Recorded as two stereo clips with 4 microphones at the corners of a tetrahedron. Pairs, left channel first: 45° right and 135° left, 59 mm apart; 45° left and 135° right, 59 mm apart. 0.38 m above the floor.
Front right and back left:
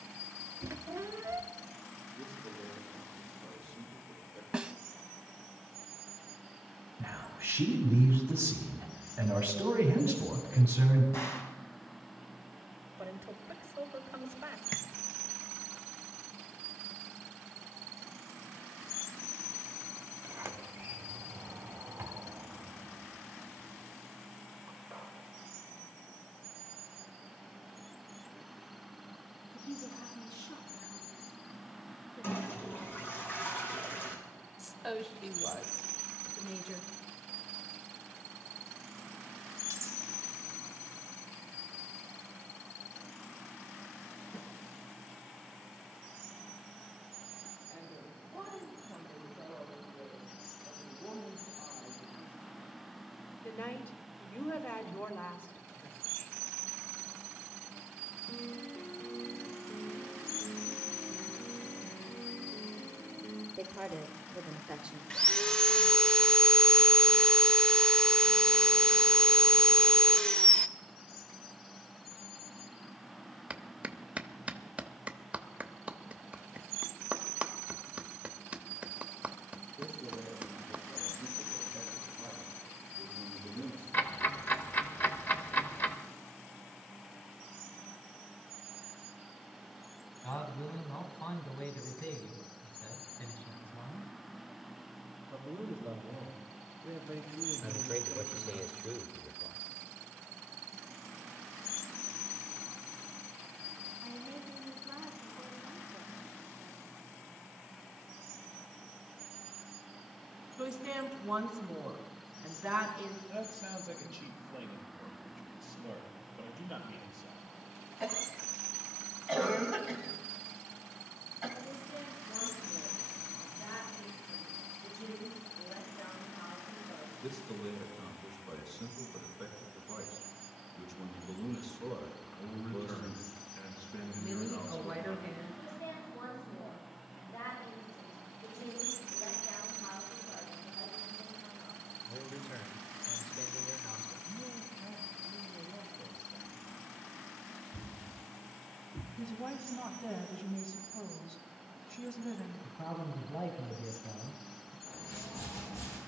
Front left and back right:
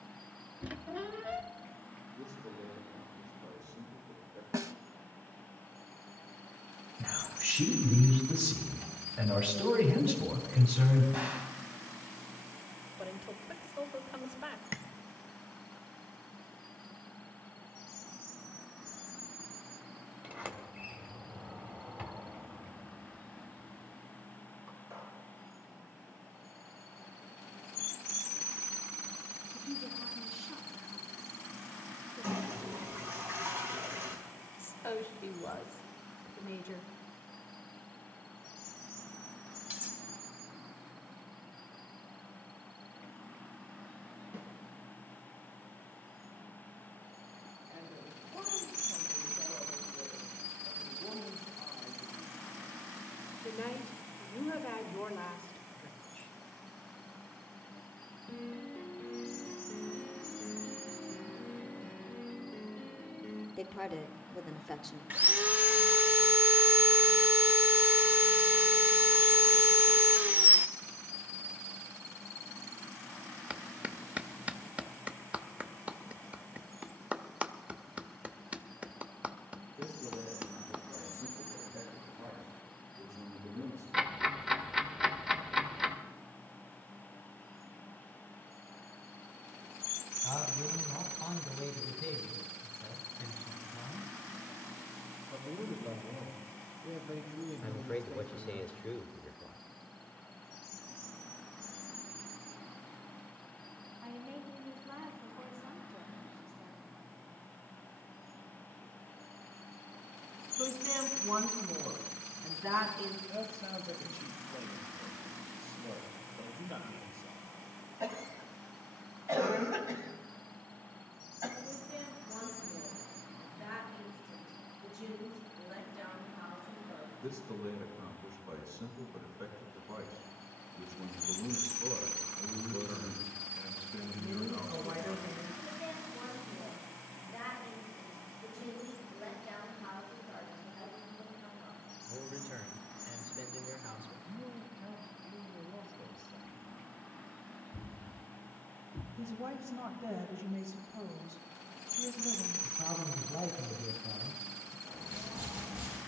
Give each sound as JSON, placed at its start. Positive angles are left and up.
{"t": 0.6, "sound": "a squeak", "azimuth_deg": 165, "distance_m": 0.8}
{"t": 2.2, "sound": "a man speaking", "azimuth_deg": -120, "distance_m": 8.5}
{"t": 4.5, "sound": "a snare drum", "azimuth_deg": -150, "distance_m": 0.6}
{"t": 7.0, "sound": "a man speaking", "azimuth_deg": 180, "distance_m": 2.5}
{"t": 11.1, "sound": "a gunshot", "azimuth_deg": -75, "distance_m": 1.7}
{"t": 13.0, "sound": "a woman speaking", "azimuth_deg": 155, "distance_m": 1.3}
{"t": 14.7, "sound": "tapping", "azimuth_deg": -105, "distance_m": 0.8}
{"t": 20.2, "sound": "a sliding door", "azimuth_deg": 165, "distance_m": 1.5}
{"t": 24.9, "sound": "a gunshot", "azimuth_deg": -130, "distance_m": 7.5}
{"t": 29.5, "sound": "a woman speaking", "azimuth_deg": -45, "distance_m": 4.0}
{"t": 32.2, "sound": "a toilet flushing", "azimuth_deg": -90, "distance_m": 4.0}
{"t": 34.6, "sound": "a woman speaking", "azimuth_deg": 50, "distance_m": 1.0}
{"t": 39.7, "sound": "cutlery clinking", "azimuth_deg": 160, "distance_m": 1.3}
{"t": 44.3, "sound": "a snare drum", "azimuth_deg": -80, "distance_m": 3.0}
{"t": 47.7, "sound": "a woman speaking", "azimuth_deg": -95, "distance_m": 6.5}
{"t": 53.4, "sound": "a woman speaking", "azimuth_deg": -10, "distance_m": 1.2}
{"t": 58.3, "sound": "a piano", "azimuth_deg": -20, "distance_m": 3.0}
{"t": 63.6, "sound": "a woman speaking", "azimuth_deg": 115, "distance_m": 0.8}
{"t": 65.1, "sound": "sawing", "azimuth_deg": -105, "distance_m": 0.5}
{"t": 73.5, "sound": "a clap", "azimuth_deg": 180, "distance_m": 0.8}
{"t": 79.8, "sound": "a man speaking", "azimuth_deg": -110, "distance_m": 8.5}
{"t": 83.9, "sound": "ticking", "azimuth_deg": -55, "distance_m": 1.1}
{"t": 90.2, "sound": "a man speaking", "azimuth_deg": -5, "distance_m": 3.0}
{"t": 95.3, "sound": "a man speaking", "azimuth_deg": -165, "distance_m": 4.5}
{"t": 97.6, "sound": "a man speaking", "azimuth_deg": 60, "distance_m": 0.9}
{"t": 104.0, "sound": "a woman speaking", "azimuth_deg": -170, "distance_m": 3.5}
{"t": 110.6, "sound": "a woman speaking", "azimuth_deg": -150, "distance_m": 3.5}
{"t": 113.3, "sound": "a man speaking", "azimuth_deg": -140, "distance_m": 6.5}
{"t": 118.0, "sound": "a cough", "azimuth_deg": -135, "distance_m": 3.5}
{"t": 121.6, "sound": "a woman speaking", "azimuth_deg": -55, "distance_m": 8.0}
{"t": 127.2, "sound": "a man speaking", "azimuth_deg": -135, "distance_m": 4.0}
{"t": 132.3, "sound": "a man speaking", "azimuth_deg": -75, "distance_m": 3.5}
{"t": 134.2, "sound": "a woman speaking", "azimuth_deg": -125, "distance_m": 4.0}
{"t": 135.6, "sound": "a woman speaking", "azimuth_deg": -30, "distance_m": 8.0}
{"t": 142.1, "sound": "a man speaking", "azimuth_deg": -120, "distance_m": 1.5}
{"t": 144.2, "sound": "a man speaking", "azimuth_deg": -145, "distance_m": 5.5}
{"t": 147.7, "sound": "a thud", "azimuth_deg": -20, "distance_m": 1.2}
{"t": 149.2, "sound": "a woman speaking", "azimuth_deg": -120, "distance_m": 2.5}
{"t": 152.6, "sound": "a man speaking", "azimuth_deg": 0, "distance_m": 2.0}
{"t": 154.8, "sound": "a whoosh", "azimuth_deg": -70, "distance_m": 8.0}